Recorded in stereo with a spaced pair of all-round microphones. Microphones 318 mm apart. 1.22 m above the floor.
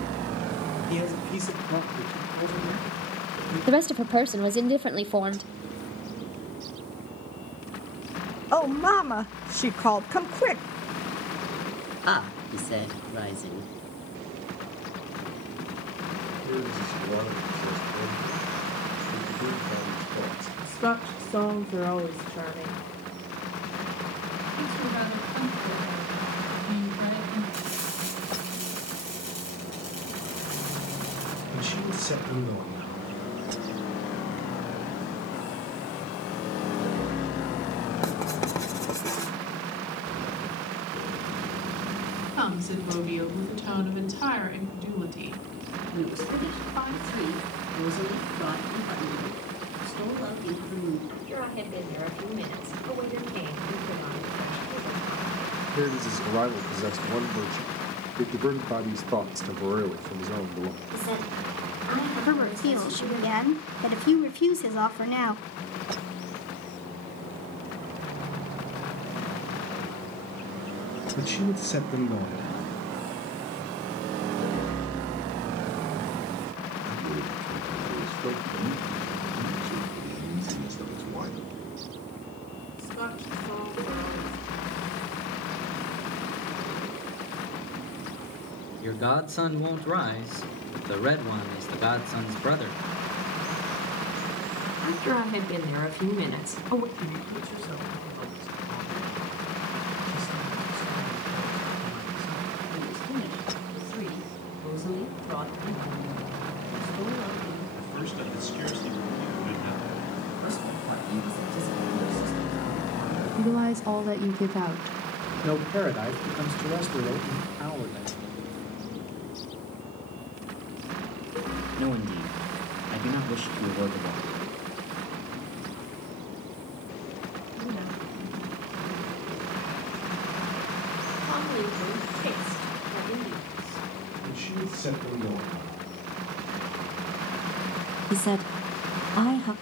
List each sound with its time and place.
0.9 s a man speaking: 55° left (ahead or behind), 3.5 m; by 3.6 s 45° left (ahead or behind), 6 m
3.7 s a woman speaking: 15° right (ahead or behind), 0.5 m
8.5 s a woman speaking: 10° left (ahead or behind), 0.5 m
12.1 s a woman speaking: 45° left (ahead or behind), 1.0 m
16.4 s a man speaking: 55° right (ahead or behind), 6.5 m
20.6 s a woman speaking: 5° left (ahead or behind), 1.7 m
24.6 s a woman speaking: 40° right (ahead or behind), 6 m
27.5 s frying: 50° right (ahead or behind), 8.5 m
31.5 s a man speaking: 45° right (ahead or behind), 5 m
38.0 s writing: 10° left (ahead or behind), 1.5 m
42.4 s a woman speaking: 55° right (ahead or behind), 3.5 m
45.9 s a woman speaking: 50° right (ahead or behind), 9.5 m
51.1 s a woman speaking: 25° right (ahead or behind), 6 m
55.8 s a man speaking: 10° right (ahead or behind), 1.2 m
60.9 s a woman speaking: 35° left (ahead or behind), 4.5 m
62.3 s a woman speaking: 85° left, 0.7 m
71.2 s a man speaking: 35° left (ahead or behind), 1.1 m
76.8 s a man speaking: 30° right (ahead or behind), 2.5 m
82.8 s a woman speaking: 25° left (ahead or behind), 3.5 m
88.8 s a man speaking: 40° left (ahead or behind), 1.6 m
94.8 s a woman speaking: 50° left (ahead or behind), 2.5 m
97.0 s a man speaking: 45° right (ahead or behind), 7.5 m
102.7 s a woman speaking: 25° right (ahead or behind), 10 m
107.8 s a man speaking: 40° left (ahead or behind), 4 m
110.4 s a man speaking: 55° right (ahead or behind), 7 m
113.4 s a woman speaking: 10° right (ahead or behind), 1.4 m
115.4 s a man speaking: 5° right (ahead or behind), 2.5 m
121.8 s a man speaking: 25° right (ahead or behind), 1.9 m
127.6 s a woman speaking: 50° right (ahead or behind), 7.5 m
131.2 s a woman speaking: 30° left (ahead or behind), 4.5 m
134.2 s a man speaking: 25° right (ahead or behind), 5 m
138.1 s a woman speaking: 15° left (ahead or behind), 1.2 m